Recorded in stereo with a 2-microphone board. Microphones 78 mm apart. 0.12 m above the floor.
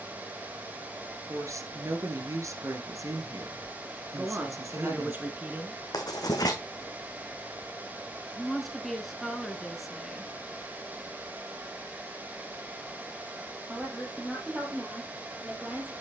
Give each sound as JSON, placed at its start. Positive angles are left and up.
{"t": 1.3, "sound": "a woman speaking", "side_deg": -45, "distance_m": 1.6}
{"t": 4.2, "sound": "a man speaking", "side_deg": -25, "distance_m": 1.1}
{"t": 5.9, "sound": "writing", "side_deg": 55, "distance_m": 2.0}
{"t": 8.4, "sound": "a woman speaking", "side_deg": 0, "distance_m": 1.2}
{"t": 13.7, "sound": "a woman speaking", "side_deg": -20, "distance_m": 3.0}